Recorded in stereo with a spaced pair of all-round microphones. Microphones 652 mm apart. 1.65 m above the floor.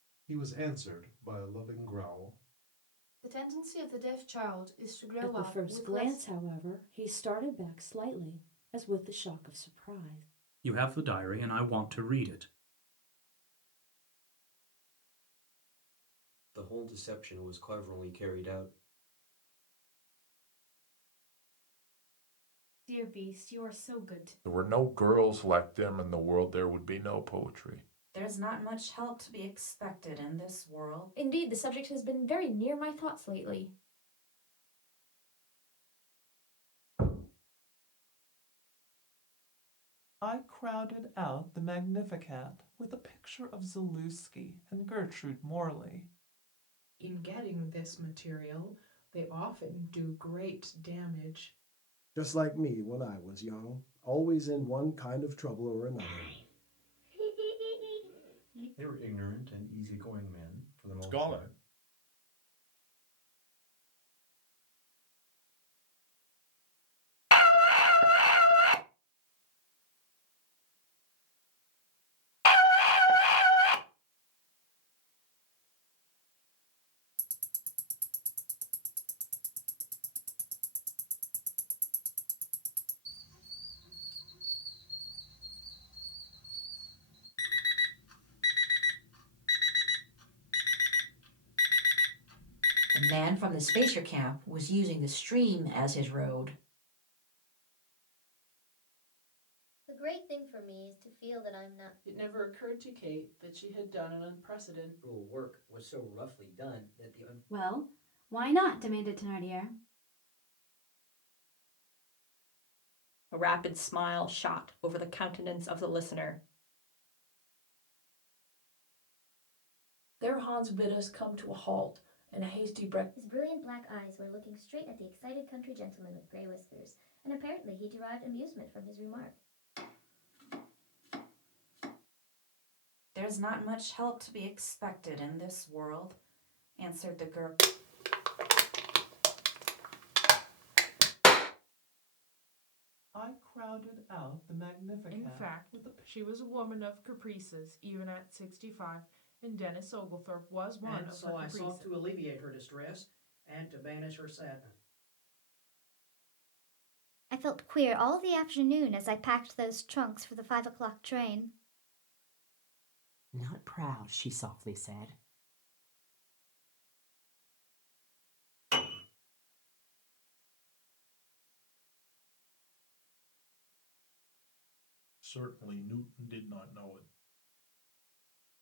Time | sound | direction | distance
0.3 | a man speaking | 65° right (ahead or behind) | 1.4 m
3.2 | a woman speaking | 45° right (ahead or behind) | 1.4 m
5.2 | a woman speaking | 10° right (ahead or behind) | 0.8 m
10.6 | a man speaking | 25° right (ahead or behind) | 0.5 m
16.6 | a man speaking | 60° right (ahead or behind) | 1.8 m
22.9 | a woman speaking | 10° right (ahead or behind) | 1.2 m
24.4 | a man speaking | 55° right (ahead or behind) | 0.6 m
28.1 | a woman speaking | 75° right (ahead or behind) | 1.7 m
31.2 | a woman speaking | 70° left (ahead or behind) | 1.2 m
37.0 | a thud | 30° right (ahead or behind) | 1.8 m
40.2 | a woman speaking | centre (ahead or behind) | 0.9 m
47.0 | a woman speaking | 75° right (ahead or behind) | 1.7 m
52.2 | a man speaking | 5° left (ahead or behind) | 0.5 m
56.0 | a child speaking | 20° right (ahead or behind) | 1.0 m
58.8 | a man speaking | 65° right (ahead or behind) | 1.7 m
61.0 | a man speaking | 45° right (ahead or behind) | 0.7 m
67.3 | a scream | 25° left (ahead or behind) | 0.5 m
72.5 | a scream | 55° left (ahead or behind) | 0.9 m
77.2 | ticking | 25° right (ahead or behind) | 0.7 m
83.0 | a squeak | 25° right (ahead or behind) | 1.5 m
87.4 | an alarm clock | 25° left (ahead or behind) | 0.8 m
92.9 | a woman speaking | 70° right (ahead or behind) | 1.4 m
99.9 | a woman speaking | 45° left (ahead or behind) | 1.1 m
102.0 | a woman speaking | 55° right (ahead or behind) | 1.6 m
105.0 | a man speaking | 70° right (ahead or behind) | 1.8 m
107.5 | a woman speaking | 5° left (ahead or behind) | 1.1 m
113.3 | a woman speaking | 75° left (ahead or behind) | 0.9 m
120.2 | a woman speaking | 60° right (ahead or behind) | 1.3 m
123.2 | a woman speaking | 45° right (ahead or behind) | 1.2 m
129.8 | chopping | 20° left (ahead or behind) | 1.8 m
133.2 | a woman speaking | 75° right (ahead or behind) | 1.4 m
137.6 | crumpling | 70° right (ahead or behind) | 0.6 m
141.2 | a clap | centre (ahead or behind) | 1.0 m
143.1 | a woman speaking | 85° right | 1.8 m
145.1 | a woman speaking | 30° right (ahead or behind) | 0.8 m
150.8 | a man speaking | 80° right | 1.6 m
157.3 | a woman speaking | 60° right (ahead or behind) | 0.6 m
163.3 | a woman speaking | 5° right (ahead or behind) | 0.5 m
168.7 | a piano | 55° right (ahead or behind) | 2 m
175.2 | a man speaking | 55° left (ahead or behind) | 0.9 m